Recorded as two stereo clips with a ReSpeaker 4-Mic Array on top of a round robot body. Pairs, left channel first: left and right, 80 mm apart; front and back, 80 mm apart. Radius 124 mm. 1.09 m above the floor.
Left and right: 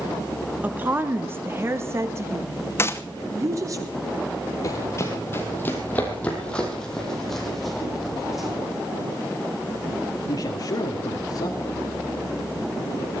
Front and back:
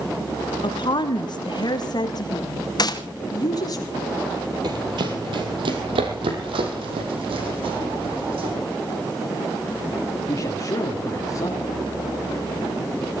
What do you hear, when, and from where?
0.6 s a woman speaking: 20° right, 1.9 m; by 3.8 s 40° right, 4 m
2.8 s a gunshot: 30° left, 2 m
4.6 s running footsteps: 140° left, 2 m; by 8.5 s 175° right, 4 m
10.3 s a man speaking: 50° left, 1.9 m